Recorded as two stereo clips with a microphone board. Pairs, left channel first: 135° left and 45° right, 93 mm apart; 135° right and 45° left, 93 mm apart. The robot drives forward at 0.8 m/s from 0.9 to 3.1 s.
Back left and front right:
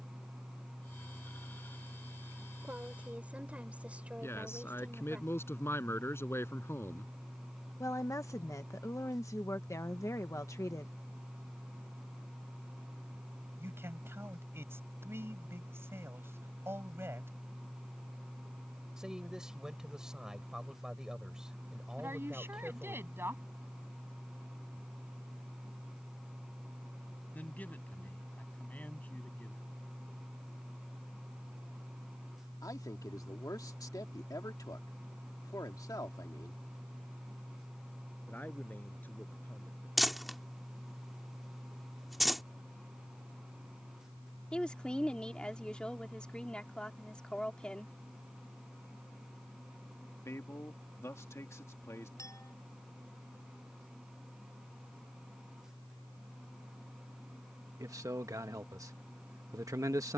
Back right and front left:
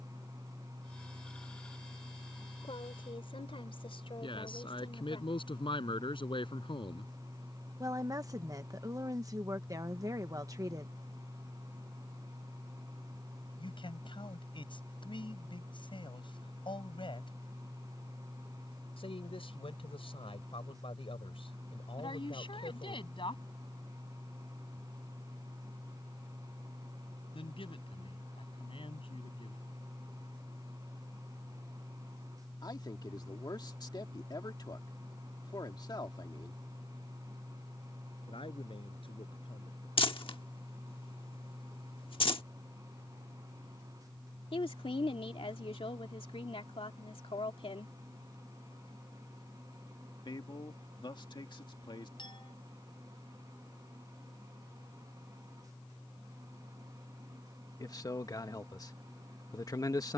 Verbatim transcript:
Qualities sometimes destroyed yes, by wasting I commit most of my murders away from home. Well, I must admit, the Ullerans who work there are very well treated. You can count its three big sails, all red. Saying this, he went to the side, followed by the others, and all but are you sure careful... it did, Doc? Then give it to me. I command you to give it. I think it is the worst step he ever took. For himself, I mean. But I remain to look upon it. He was clean and neat as usual, with his green neckcloth and his coral pin. Babel thus takes its place. If so, God help us. With a tremendous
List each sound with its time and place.
2.6 s a woman speaking: 115° right; by 5.2 s 120° right
4.2 s a man speaking: 160° right
7.8 s a woman speaking: 85° left
13.6 s a man speaking: 110° right
19.0 s a man speaking: 130° right
22.0 s a woman speaking: 110° right
27.3 s a man speaking: 150° right
32.6 s a man speaking: 175° right
38.3 s a man speaking: 155° right
40.0 s crumpling: 135° right
44.5 s a woman speaking: 145° right
50.2 s a man speaking: 165° right
52.2 s a clink: 165° right
57.8 s a man speaking: 95° right